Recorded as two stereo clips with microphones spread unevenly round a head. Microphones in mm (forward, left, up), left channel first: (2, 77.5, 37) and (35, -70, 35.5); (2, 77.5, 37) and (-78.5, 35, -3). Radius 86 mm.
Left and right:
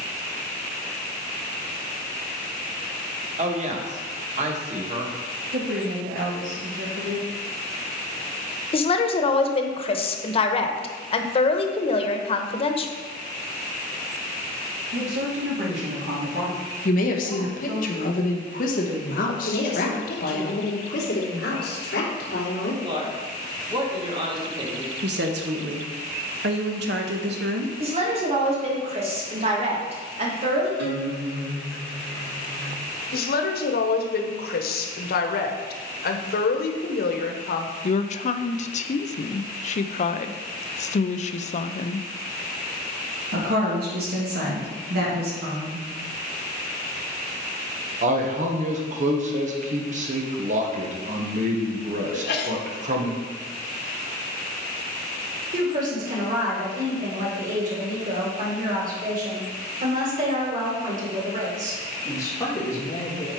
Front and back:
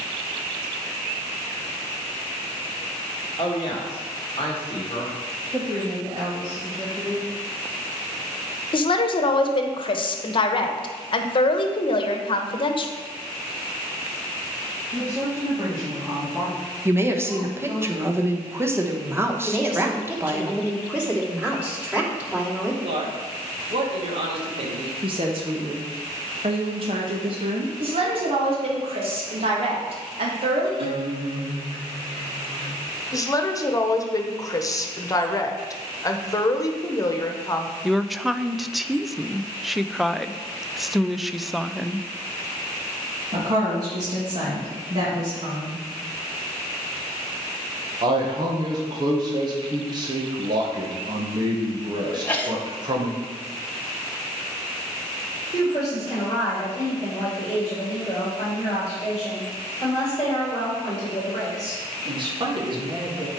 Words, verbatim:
Oh, yes, I see her. His letters had always been crisp and direct, and thoroughly familiar and confidential. You may have seen a picture of an inquisitive mouse You may have seen a trapped by picture an of an inquisitive mouse trapped by an oil. Laura, what in your honest opinion? He said sweetly. Are you in charge of this room? His letters had always been crisp and direct, and thoroughly... His letters had always been crisp and direct, and thoroughly familiar and confidential. You are trying to tease me, she cried, as soon as she saw him. Cora was just inside. That was fine. I hung as close as keepsake locket on maiden breast, but from... Few persons can arrive at anything like the age of a Negro from your observation, unless they are well acquainted with the race. In spite of his bad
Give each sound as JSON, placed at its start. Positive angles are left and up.
{"t": 3.4, "sound": "a woman speaking", "azimuth_deg": -35, "distance_m": 1.5}
{"t": 5.5, "sound": "a woman speaking", "azimuth_deg": -75, "distance_m": 1.4}
{"t": 8.7, "sound": "a woman speaking", "azimuth_deg": 50, "distance_m": 0.9}
{"t": 14.9, "sound": "a woman speaking", "azimuth_deg": -75, "distance_m": 2.5}
{"t": 16.9, "sound": "a woman speaking", "azimuth_deg": 145, "distance_m": 1.2}
{"t": 19.4, "sound": "a woman speaking", "azimuth_deg": 130, "distance_m": 2.5}
{"t": 22.8, "sound": "a man speaking", "azimuth_deg": -140, "distance_m": 1.7}
{"t": 25.0, "sound": "a woman speaking", "azimuth_deg": -100, "distance_m": 1.1}
{"t": 27.8, "sound": "a woman speaking", "azimuth_deg": -130, "distance_m": 1.9}
{"t": 30.8, "sound": "a guitar", "azimuth_deg": -100, "distance_m": 1.9}
{"t": 33.1, "sound": "a woman speaking", "azimuth_deg": 85, "distance_m": 1.2}
{"t": 37.8, "sound": "a woman speaking", "azimuth_deg": 135, "distance_m": 0.5}
{"t": 43.3, "sound": "a woman speaking", "azimuth_deg": -100, "distance_m": 2.0}
{"t": 48.0, "sound": "a man speaking", "azimuth_deg": -120, "distance_m": 1.3}
{"t": 52.1, "sound": "a sneeze", "azimuth_deg": 105, "distance_m": 1.3}
{"t": 55.5, "sound": "a woman speaking", "azimuth_deg": -40, "distance_m": 2.5}
{"t": 62.0, "sound": "a man speaking", "azimuth_deg": 175, "distance_m": 2.0}